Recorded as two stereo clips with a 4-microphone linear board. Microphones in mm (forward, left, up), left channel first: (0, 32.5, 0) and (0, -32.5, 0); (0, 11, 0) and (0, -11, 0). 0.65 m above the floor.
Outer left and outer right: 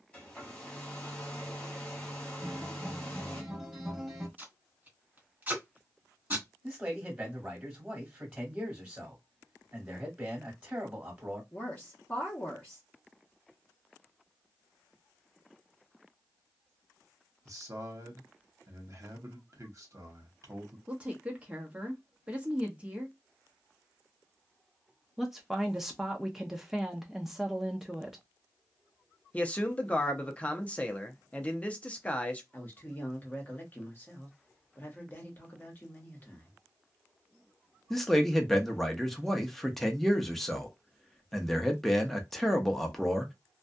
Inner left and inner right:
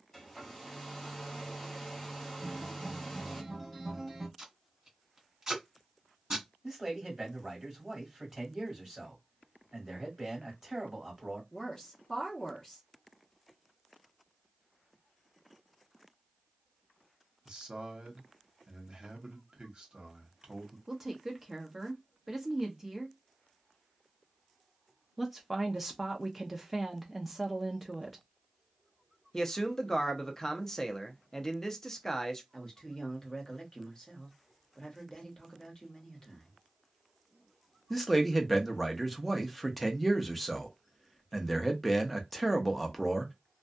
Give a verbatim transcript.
This lady had been the writer's wife for ten years or so, and there had been a terrible uproar. Worse, far worse. The sod and inhabited pigsty told them. We'll take good care of her, but isn't he a dear? Let's find a spot we can defend and settle into it. He assumed the garb of a common sailor, and in this disguise... I was too young to recollect you myself, but I've heard Daddy talk about you many a time. This lady had been the writer's wife for ten years or so, and there had been a terrible uproar.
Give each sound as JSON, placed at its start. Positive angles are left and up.
{"t": 0.1, "sound": "a hair dryer", "side_deg": 15, "distance_m": 1.6}
{"t": 2.4, "sound": "a guitar", "side_deg": -5, "distance_m": 1.0}
{"t": 4.4, "sound": "tape being pulled", "side_deg": -25, "distance_m": 1.7}
{"t": 6.6, "sound": "a man speaking", "side_deg": -20, "distance_m": 1.6}
{"t": 11.5, "sound": "a woman speaking", "side_deg": 20, "distance_m": 1.1}
{"t": 17.4, "sound": "a man speaking", "side_deg": -60, "distance_m": 1.1}
{"t": 20.9, "sound": "a woman speaking", "side_deg": -20, "distance_m": 0.9}
{"t": 25.2, "sound": "a woman speaking", "side_deg": -5, "distance_m": 0.5}
{"t": 29.3, "sound": "a man speaking", "side_deg": 20, "distance_m": 0.5}
{"t": 32.5, "sound": "a man speaking", "side_deg": 30, "distance_m": 1.1}
{"t": 37.9, "sound": "a man speaking", "side_deg": 0, "distance_m": 0.6}